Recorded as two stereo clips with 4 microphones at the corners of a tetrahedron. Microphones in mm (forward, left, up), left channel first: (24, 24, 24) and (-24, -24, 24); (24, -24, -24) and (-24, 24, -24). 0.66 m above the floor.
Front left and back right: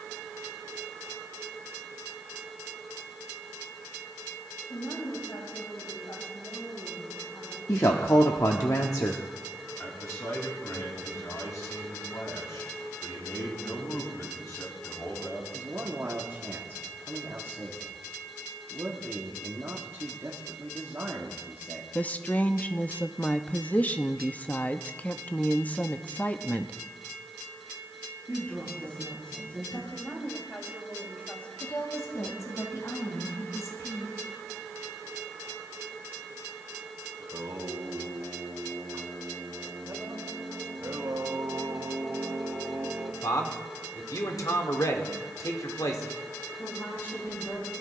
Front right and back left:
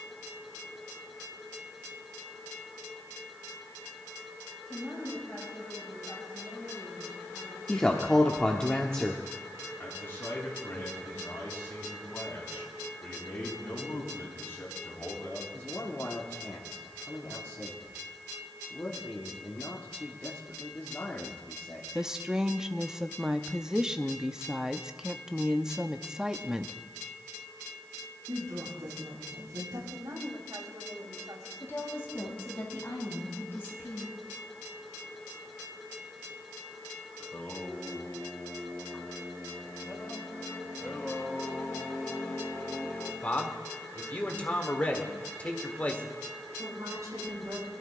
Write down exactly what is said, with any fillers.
He felt called upon to answer. At the sight of Grant, his eyes seemed to flash, but he made no movement except to hold out one wild chance of coming out safely. Would be not too desperately desiring it, he said. The strangeness of my position, besides, kept me in some excitement. Adele was built so that the island would disappear. Oh. Hello. Bob, if you and Tom are ready, take your places. The latch had been broken.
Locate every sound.
4.7 s a woman speaking: 45° left, 3 m; by 7.6 s 35° left, 6 m
7.7 s a woman speaking: 30° left, 1.0 m
9.8 s a man speaking: 10° left, 4 m
15.5 s a man speaking: 95° right, 1.5 m
21.9 s a woman speaking: 70° left, 0.6 m
28.3 s a woman speaking: 115° left, 4.5 m
29.9 s a woman speaking: 110° left, 4 m
31.6 s a woman speaking: 10° left, 3.5 m
37.2 s singing: 110° right, 2.5 m
43.2 s a man speaking: 20° left, 1.7 m
46.6 s a woman speaking: 100° left, 6.5 m